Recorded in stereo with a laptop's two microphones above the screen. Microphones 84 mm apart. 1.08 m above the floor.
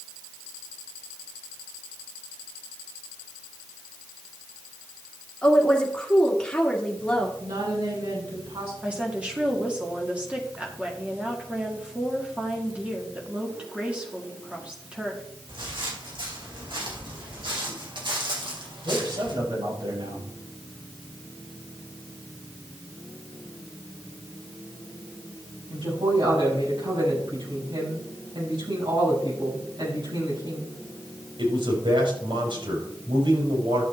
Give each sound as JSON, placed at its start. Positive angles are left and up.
{"t": 5.4, "sound": "a woman speaking", "side_deg": 10, "distance_m": 2.0}
{"t": 7.4, "sound": "a woman speaking", "side_deg": -80, "distance_m": 4.0}
{"t": 8.8, "sound": "a woman speaking", "side_deg": -15, "distance_m": 2.0}
{"t": 15.5, "sound": "footsteps", "side_deg": -75, "distance_m": 5.0}
{"t": 18.8, "sound": "a man speaking", "side_deg": -70, "distance_m": 6.5}
{"t": 25.7, "sound": "a woman speaking", "side_deg": -70, "distance_m": 7.0}
{"t": 31.4, "sound": "a man speaking", "side_deg": -75, "distance_m": 5.5}